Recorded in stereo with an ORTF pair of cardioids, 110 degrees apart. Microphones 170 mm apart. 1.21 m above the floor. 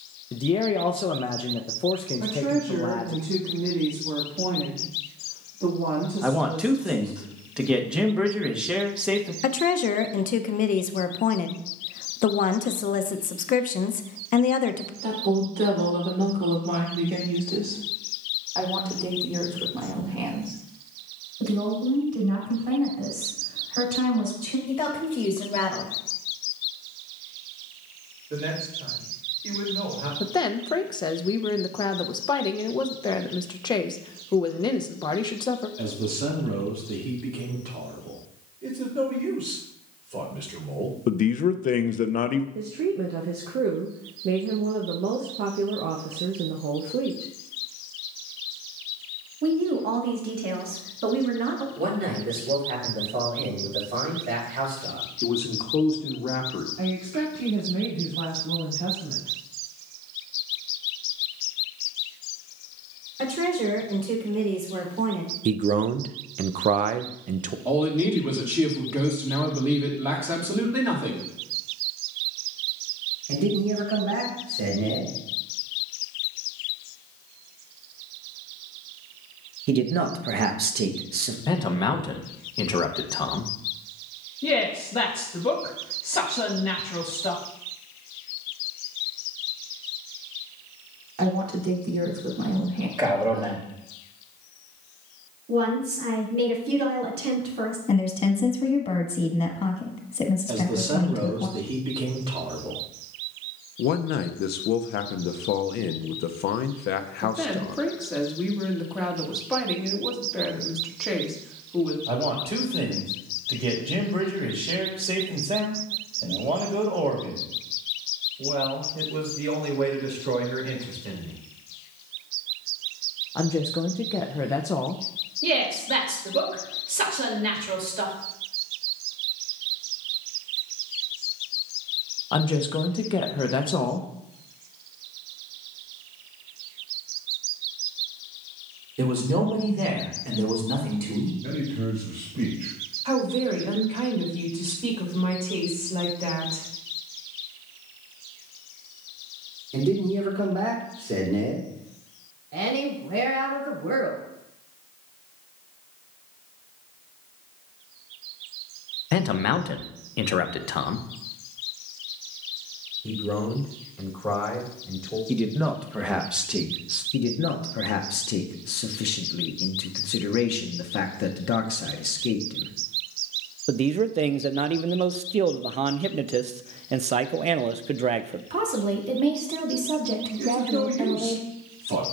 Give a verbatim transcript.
Dieri also imagined that the foreskins a taken from labs... and two committees were appointed. The one to... I want two things. To get Jim Bridger and Sheriff safe... A treasurer and two committees were appointed. The one to solicit subscriptions, and the other to... That old devil of an uncle of mine began Eustace. I want to dig the earth with my own hands. The old woman did not complain at this. Her time was too... He felt confused and rattled. The next time, he would know how... But then, Frank says we were in the crowd that was fighting, and it wasn't fair that Mister Chase, who was an innocent party, should suffer. As the sun rose, the heat became intolerable. It's of no use, thought Mister Mole. But these were things that not even... His treatment of his crew made him one of the most popular officers in the whole fleet. We knew all these details, but we were not... One night, this wolf happened to fall in with a fine, fat house dog. It was enclosed in wrappers. I expect he has made his last will and testament. A treasurer and two committees were appointed. He groaned and cried and tore. All it needed was a cheerful ghost, and now I believe it lacks absolutely nothing. And didn't he ever come back? Said Ned. He did not, perhaps, take Phantom Mountain, interrupted Tom. Yes, that's the book. Such unnatural stuff. I want to dig the earth with my own hand. Cabrona. Once I made a futile attempt first. And there's ten cents for your birdseed in that pocket, said Missus As the sun rose, the heat became intolerable. One night, this wolf happened to fall in with a fine, fat house dog. Then Frank says we were in the crowd that was fighting, and it wasn't fair that Mister Chase, who was... I want two things. To get Jim Bridger and Sheriff safe and sound, and I want to go to Oregon. Well, it was the only way to destroy her interest in me. I'm just going to get her, that's all. Yes, that's the book. Such unnatural stuff. I'm just going to get her, that's all. There was nobody there, and there was nothing to eat. Many turns of speech. How very unkind of you to speak of my tastes like that. And didn't he ever come back? Said Ned. Anywhere out of the world. Phantom Mountain, interrupted Tom. He groaned and cried and told... He did not perhaps take... He did not perhaps take sufficiently into consideration the fact that the dark side escaped him. But these were things that not even the most skilled of the Han hypnotists and psychoanalysts could drag from. Possibly, it may still be subject to gradual elevation.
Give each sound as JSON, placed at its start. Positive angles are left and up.
{"t": 0.3, "sound": "a man speaking", "azimuth_deg": 30, "distance_m": 0.6}
{"t": 2.2, "sound": "a woman speaking", "azimuth_deg": -45, "distance_m": 2.0}
{"t": 6.2, "sound": "a man speaking", "azimuth_deg": -5, "distance_m": 1.3}
{"t": 9.4, "sound": "a woman speaking", "azimuth_deg": 50, "distance_m": 0.8}
{"t": 15.0, "sound": "a woman speaking", "azimuth_deg": -65, "distance_m": 3.5}
{"t": 18.6, "sound": "a woman speaking", "azimuth_deg": -25, "distance_m": 2.0}
{"t": 21.4, "sound": "a woman speaking", "azimuth_deg": -55, "distance_m": 4.5}
{"t": 24.7, "sound": "a woman speaking", "azimuth_deg": 30, "distance_m": 1.7}
{"t": 28.3, "sound": "a woman speaking", "azimuth_deg": -50, "distance_m": 3.5}
{"t": 30.2, "sound": "a woman speaking", "azimuth_deg": 25, "distance_m": 0.8}
{"t": 35.8, "sound": "a man speaking", "azimuth_deg": -55, "distance_m": 2.5}
{"t": 38.6, "sound": "a man speaking", "azimuth_deg": -45, "distance_m": 3.5}
{"t": 41.1, "sound": "a man speaking", "azimuth_deg": 50, "distance_m": 0.6}
{"t": 42.5, "sound": "a woman speaking", "azimuth_deg": -65, "distance_m": 0.9}
{"t": 49.4, "sound": "a woman speaking", "azimuth_deg": -60, "distance_m": 1.8}
{"t": 51.8, "sound": "a man speaking", "azimuth_deg": -60, "distance_m": 4.0}
{"t": 55.2, "sound": "a man speaking", "azimuth_deg": 40, "distance_m": 1.1}
{"t": 56.8, "sound": "a woman speaking", "azimuth_deg": -65, "distance_m": 3.0}
{"t": 63.2, "sound": "a woman speaking", "azimuth_deg": -50, "distance_m": 4.0}
{"t": 65.5, "sound": "a man speaking", "azimuth_deg": -45, "distance_m": 0.6}
{"t": 67.7, "sound": "a man speaking", "azimuth_deg": -10, "distance_m": 2.5}
{"t": 73.3, "sound": "a man speaking", "azimuth_deg": -70, "distance_m": 4.5}
{"t": 79.7, "sound": "a man speaking", "azimuth_deg": -60, "distance_m": 1.1}
{"t": 81.5, "sound": "a man speaking", "azimuth_deg": 25, "distance_m": 0.9}
{"t": 84.4, "sound": "a woman speaking", "azimuth_deg": 30, "distance_m": 1.8}
{"t": 91.2, "sound": "a woman speaking", "azimuth_deg": -60, "distance_m": 3.0}
{"t": 93.0, "sound": "a man speaking", "azimuth_deg": -20, "distance_m": 2.5}
{"t": 95.5, "sound": "a woman speaking", "azimuth_deg": -60, "distance_m": 3.0}
{"t": 97.9, "sound": "a woman speaking", "azimuth_deg": 30, "distance_m": 1.8}
{"t": 100.5, "sound": "a man speaking", "azimuth_deg": -30, "distance_m": 2.5}
{"t": 103.8, "sound": "a man speaking", "azimuth_deg": 65, "distance_m": 0.6}
{"t": 107.2, "sound": "a woman speaking", "azimuth_deg": 0, "distance_m": 2.0}
{"t": 112.1, "sound": "a man speaking", "azimuth_deg": -35, "distance_m": 3.5}
{"t": 118.4, "sound": "a man speaking", "azimuth_deg": -65, "distance_m": 3.0}
{"t": 123.3, "sound": "a woman speaking", "azimuth_deg": 15, "distance_m": 0.5}
{"t": 125.4, "sound": "a woman speaking", "azimuth_deg": -50, "distance_m": 3.0}
{"t": 132.3, "sound": "a woman speaking", "azimuth_deg": 25, "distance_m": 0.8}
{"t": 139.0, "sound": "a man speaking", "azimuth_deg": -55, "distance_m": 3.5}
{"t": 141.4, "sound": "a man speaking", "azimuth_deg": -70, "distance_m": 4.0}
{"t": 143.1, "sound": "a woman speaking", "azimuth_deg": -40, "distance_m": 3.5}
{"t": 149.7, "sound": "a man speaking", "azimuth_deg": -30, "distance_m": 3.0}
{"t": 152.5, "sound": "a woman speaking", "azimuth_deg": -70, "distance_m": 3.5}
{"t": 159.1, "sound": "a man speaking", "azimuth_deg": 65, "distance_m": 0.7}
{"t": 163.0, "sound": "a man speaking", "azimuth_deg": 5, "distance_m": 3.0}
{"t": 165.3, "sound": "a man speaking", "azimuth_deg": -5, "distance_m": 1.2}
{"t": 167.1, "sound": "a man speaking", "azimuth_deg": 65, "distance_m": 0.8}
{"t": 173.7, "sound": "a man speaking", "azimuth_deg": -40, "distance_m": 0.5}
{"t": 178.5, "sound": "a woman speaking", "azimuth_deg": -40, "distance_m": 2.0}
{"t": 180.4, "sound": "a man speaking", "azimuth_deg": -60, "distance_m": 2.5}